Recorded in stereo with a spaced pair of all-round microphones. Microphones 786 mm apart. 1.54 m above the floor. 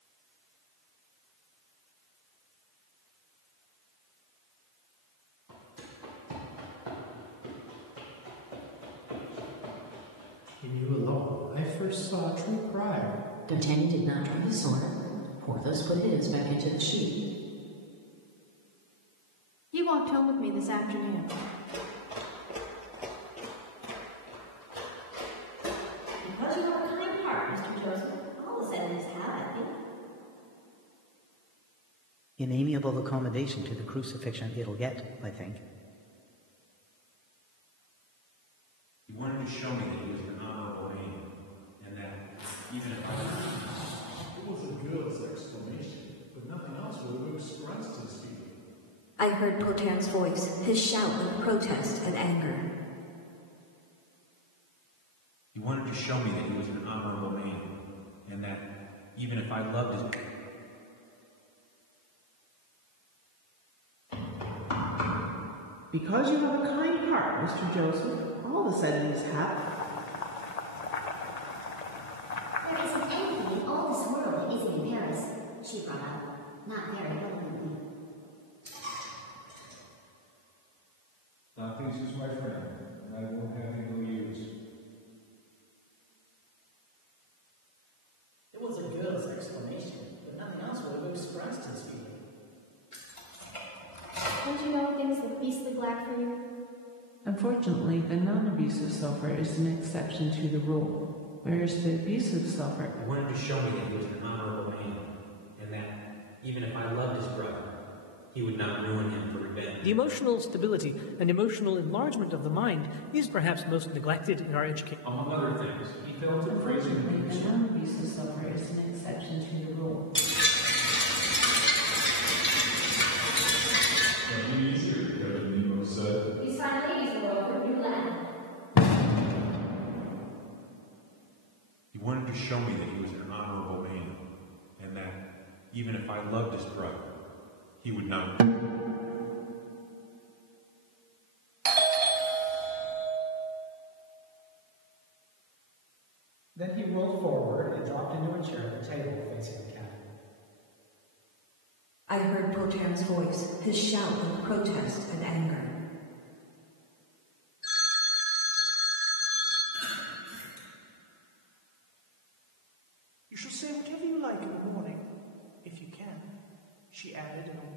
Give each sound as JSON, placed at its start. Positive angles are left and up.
{"t": 5.5, "sound": "footsteps", "side_deg": -25, "distance_m": 3.5}
{"t": 10.6, "sound": "a man speaking", "side_deg": 20, "distance_m": 1.7}
{"t": 13.5, "sound": "a woman speaking", "side_deg": -75, "distance_m": 1.3}
{"t": 19.7, "sound": "a woman speaking", "side_deg": 85, "distance_m": 1.0}
{"t": 21.3, "sound": "running footsteps", "side_deg": -50, "distance_m": 2.5}
{"t": 26.2, "sound": "a woman speaking", "side_deg": -80, "distance_m": 3.5}
{"t": 32.4, "sound": "a man speaking", "side_deg": 0, "distance_m": 0.6}
{"t": 39.1, "sound": "a man speaking", "side_deg": 15, "distance_m": 3.0}
{"t": 42.3, "sound": "a zipper", "side_deg": 70, "distance_m": 1.7}
{"t": 44.4, "sound": "a man speaking", "side_deg": 65, "distance_m": 1.6}
{"t": 49.2, "sound": "a woman speaking", "side_deg": 85, "distance_m": 1.2}
{"t": 55.5, "sound": "a man speaking", "side_deg": 40, "distance_m": 1.2}
{"t": 60.1, "sound": "a finger snap", "side_deg": -20, "distance_m": 0.7}
{"t": 64.1, "sound": "knocking", "side_deg": 75, "distance_m": 2.5}
{"t": 65.9, "sound": "a woman speaking", "side_deg": -15, "distance_m": 0.8}
{"t": 69.6, "sound": "boiling", "side_deg": 55, "distance_m": 0.8}
{"t": 72.6, "sound": "a woman speaking", "side_deg": -20, "distance_m": 2.5}
{"t": 78.7, "sound": "a dropped coin", "side_deg": -65, "distance_m": 3.5}
{"t": 81.6, "sound": "a man speaking", "side_deg": 55, "distance_m": 2.0}
{"t": 88.5, "sound": "a man speaking", "side_deg": -65, "distance_m": 3.0}
{"t": 92.9, "sound": "keys jangling", "side_deg": 40, "distance_m": 1.8}
{"t": 94.4, "sound": "a woman speaking", "side_deg": 60, "distance_m": 1.6}
{"t": 97.2, "sound": "a woman speaking", "side_deg": 0, "distance_m": 0.9}
{"t": 103.0, "sound": "a man speaking", "side_deg": -60, "distance_m": 1.5}
{"t": 109.8, "sound": "a man speaking", "side_deg": 80, "distance_m": 0.6}
{"t": 115.0, "sound": "a man speaking", "side_deg": -55, "distance_m": 2.5}
{"t": 116.5, "sound": "a woman speaking", "side_deg": 40, "distance_m": 4.0}
{"t": 120.2, "sound": "a chime", "side_deg": 15, "distance_m": 1.0}
{"t": 124.3, "sound": "a man speaking", "side_deg": -40, "distance_m": 3.0}
{"t": 126.4, "sound": "a woman speaking", "side_deg": 70, "distance_m": 3.5}
{"t": 128.8, "sound": "an explosion", "side_deg": 35, "distance_m": 0.6}
{"t": 131.9, "sound": "a man speaking", "side_deg": -45, "distance_m": 0.9}
{"t": 138.4, "sound": "a guitar", "side_deg": -50, "distance_m": 0.8}
{"t": 141.7, "sound": "a doorbell", "side_deg": -50, "distance_m": 0.8}
{"t": 146.6, "sound": "a man speaking", "side_deg": -15, "distance_m": 2.0}
{"t": 152.1, "sound": "a woman speaking", "side_deg": 55, "distance_m": 1.6}
{"t": 157.6, "sound": "a phone ringing", "side_deg": 45, "distance_m": 1.1}
{"t": 159.7, "sound": "chewing", "side_deg": 15, "distance_m": 2.5}
{"t": 163.3, "sound": "a woman speaking", "side_deg": -75, "distance_m": 1.2}